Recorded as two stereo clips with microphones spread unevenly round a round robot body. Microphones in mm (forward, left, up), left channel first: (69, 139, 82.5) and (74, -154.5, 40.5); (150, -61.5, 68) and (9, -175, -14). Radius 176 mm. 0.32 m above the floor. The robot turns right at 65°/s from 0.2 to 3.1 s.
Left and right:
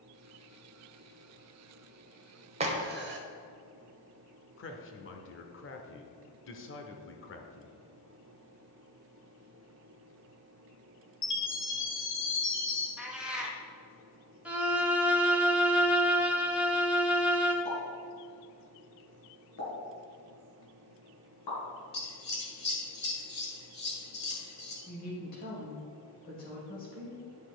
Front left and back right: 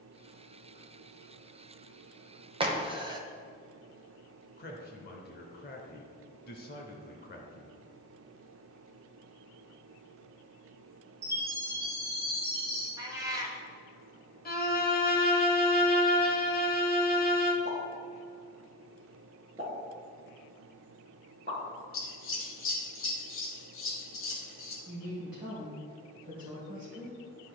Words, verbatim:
Cracky, my dear, cracky. Decidedly cracky. You needn't tell me. The telephone street?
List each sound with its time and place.
2.6 s a crack: 145° right, 1.0 m; by 3.2 s 115° right, 1.0 m
4.6 s a man speaking: 85° left, 0.9 m
11.2 s a chime: 145° left, 1.0 m
13.0 s a cat meowing: 165° right, 0.8 m
14.4 s a violin: 10° right, 1.3 m
17.6 s a pop: 120° left, 3 m
21.9 s scissors: 35° left, 2 m
24.9 s a woman speaking: 155° left, 2.5 m